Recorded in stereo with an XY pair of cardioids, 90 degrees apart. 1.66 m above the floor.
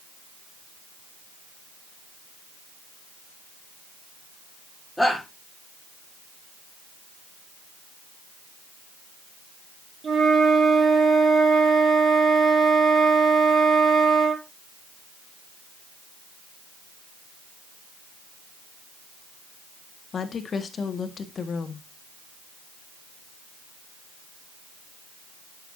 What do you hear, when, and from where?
5.0 s a shout: 5° left, 3 m
10.0 s a flute: 45° right, 2.5 m
20.1 s a woman speaking: 55° left, 1.7 m